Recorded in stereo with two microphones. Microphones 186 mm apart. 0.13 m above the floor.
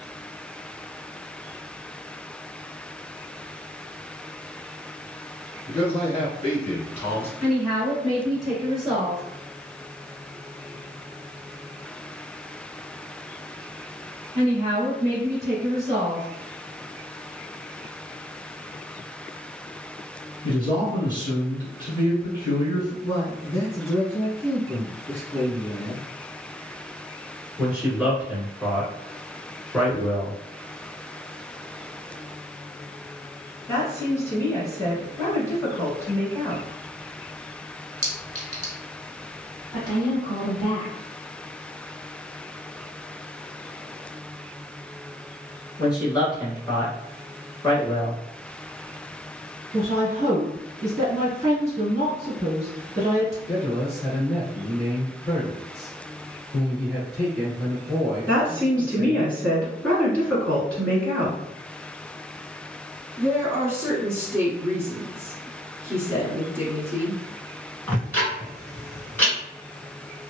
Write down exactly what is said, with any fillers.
Because I have faith in Tom. Anyhow, it made me take a resolve. Anyhow, it made me take a resolve. It is often assumed to be a peculiar thing. Why, that's the direction I came from, explained the lad. When she loved him, thought, right well. That seems to me, I said, rather difficult to make out. But Anna called him back. When she loved him, thought, right well. What I hope is that my friends will not suppose that I had... Daedalus had a nephew named Perdiccas, whom he had taken when a boy... That seems to me, I said, rather difficult to make out. There are certain state reasons, he said with dignity.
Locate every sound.
5.7 s a man speaking: 15° left (ahead or behind), 1.1 m
7.4 s a woman speaking: centre (ahead or behind), 1.6 m
14.3 s a woman speaking: 20° right (ahead or behind), 1.5 m
20.4 s a man speaking: 25° left (ahead or behind), 1.8 m
23.0 s a man speaking: 15° left (ahead or behind), 1.1 m
27.6 s a man speaking: 5° right (ahead or behind), 1.5 m
33.7 s a woman speaking: 15° left (ahead or behind), 1.3 m
38.0 s a clink: 45° right (ahead or behind), 1.2 m
39.7 s a woman speaking: 20° left (ahead or behind), 1.9 m
45.8 s a man speaking: 25° left (ahead or behind), 1.1 m
49.7 s a woman speaking: 20° right (ahead or behind), 1.7 m
53.5 s a man speaking: 5° right (ahead or behind), 1.6 m
58.3 s a woman speaking: 10° left (ahead or behind), 1.3 m
63.2 s a woman speaking: 15° right (ahead or behind), 1.1 m
67.9 s ticking: 10° left (ahead or behind), 1.3 m